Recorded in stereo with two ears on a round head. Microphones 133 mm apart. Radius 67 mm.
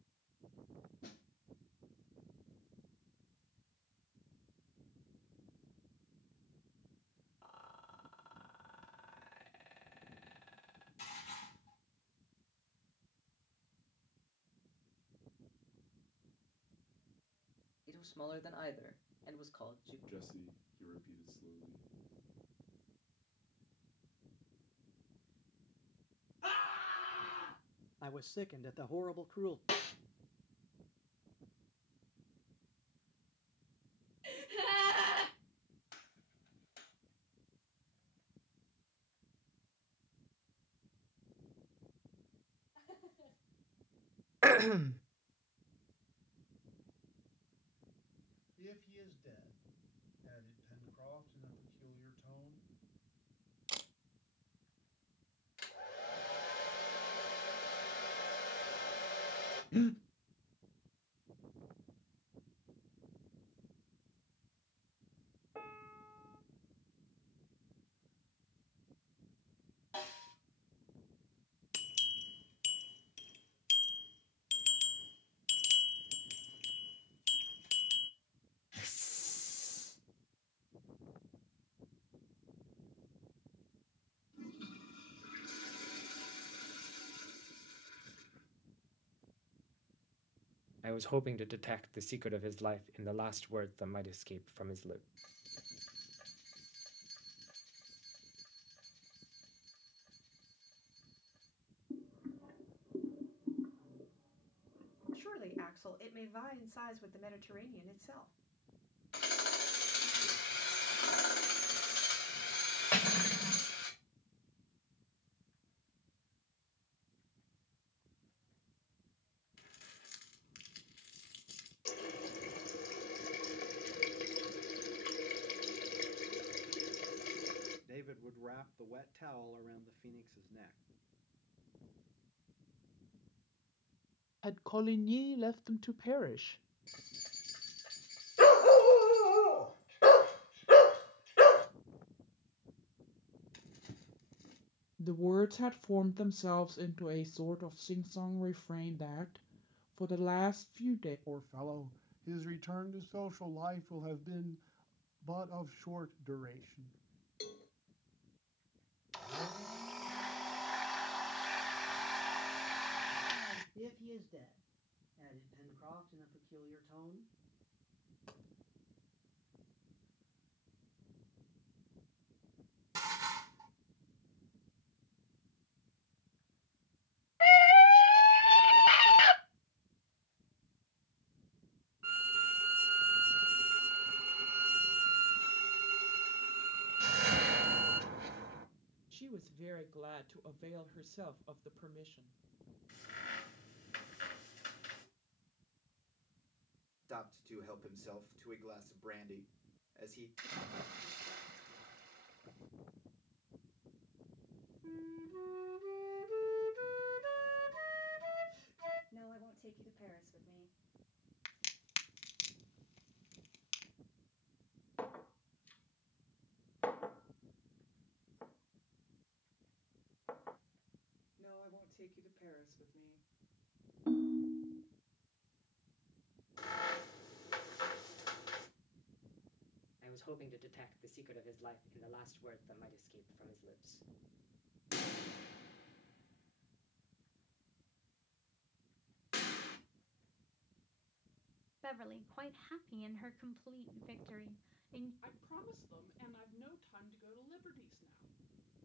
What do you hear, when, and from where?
1.0 s a snare drum: 60° left (ahead or behind), 3 m
7.4 s a rattle: 5° left (ahead or behind), 4 m
11.0 s dishes clattering: 45° left (ahead or behind), 5.5 m
17.9 s a man speaking: 25° left (ahead or behind), 3 m
20.1 s a man speaking: 30° left (ahead or behind), 3.5 m
26.4 s a scream: 45° left (ahead or behind), 6 m
28.0 s a man speaking: 30° left (ahead or behind), 0.5 m
29.7 s a snare drum: 45° left (ahead or behind), 3 m
34.2 s a gasp: 35° right (ahead or behind), 3.5 m
35.9 s a gunshot: 70° left (ahead or behind), 3 m
42.8 s laughter: 35° left (ahead or behind), 6.5 m
44.4 s throat clearing: 20° right (ahead or behind), 0.6 m
48.6 s a man speaking: 50° left (ahead or behind), 6 m
53.7 s a camera shutter: 30° right (ahead or behind), 1.5 m
55.6 s a hair dryer: 65° left (ahead or behind), 5 m
59.7 s breathing: 75° left (ahead or behind), 1.0 m
65.5 s a piano: 15° right (ahead or behind), 1.1 m
69.9 s a snare drum: 10° left (ahead or behind), 6 m
71.7 s a bell: 50° left (ahead or behind), 0.9 m
78.7 s a hiss: 50° left (ahead or behind), 2 m
84.3 s a toilet flushing: 30° left (ahead or behind), 6 m
90.8 s a man speaking: 45° right (ahead or behind), 0.8 m
95.2 s keys jangling: centre (ahead or behind), 4 m
101.9 s boiling: 15° right (ahead or behind), 3 m
105.1 s a woman speaking: 15° left (ahead or behind), 4 m
109.1 s hammering: 80° left, 4 m
112.9 s cutlery clinking: 10° left (ahead or behind), 4 m
119.6 s keys jangling: 70° left (ahead or behind), 2 m
121.8 s a running tap: 65° left (ahead or behind), 1.4 m
127.9 s a man speaking: 60° right (ahead or behind), 1.4 m
134.4 s a woman speaking: 30° left (ahead or behind), 0.6 m
136.9 s keys jangling: 30° left (ahead or behind), 4 m
138.4 s a dog barking: 60° left (ahead or behind), 2.5 m
143.5 s a drawer: 70° left (ahead or behind), 2.5 m
145.0 s a woman speaking: 30° left (ahead or behind), 0.6 m
151.3 s a man speaking: 25° right (ahead or behind), 0.8 m
157.4 s a cowbell: 70° left (ahead or behind), 1.1 m
159.1 s a blender: centre (ahead or behind), 0.8 m
163.8 s a man speaking: 30° right (ahead or behind), 3 m
168.3 s a dropped coin: 5° left (ahead or behind), 2.0 m
172.9 s dishes clattering: 25° right (ahead or behind), 0.9 m
177.4 s a scream: 55° left (ahead or behind), 1.0 m
182.0 s a violin: 15° right (ahead or behind), 0.8 m
187.0 s a whoosh: 70° right (ahead or behind), 1.6 m
189.1 s a woman speaking: 40° right (ahead or behind), 1.2 m
192.9 s a crack: 55° left (ahead or behind), 6 m
197.1 s a man speaking: 15° right (ahead or behind), 4 m
200.4 s a splash: 60° right (ahead or behind), 1.7 m
204.8 s a flute: 30° right (ahead or behind), 1.8 m
209.1 s a woman speaking: 20° left (ahead or behind), 4 m
211.4 s a crack: 40° left (ahead or behind), 1.1 m
215.0 s a clink: 10° left (ahead or behind), 0.5 m
221.4 s a woman speaking: 60° left (ahead or behind), 4.5 m
224.1 s a ringtone: 20° right (ahead or behind), 0.5 m
226.6 s a crack: 25° left (ahead or behind), 2 m
230.0 s a man speaking: 50° left (ahead or behind), 5 m
234.9 s a pop: 75° left (ahead or behind), 2 m
241.8 s a woman speaking: 5° right (ahead or behind), 1.5 m
245.2 s a woman speaking: 40° left (ahead or behind), 5.5 m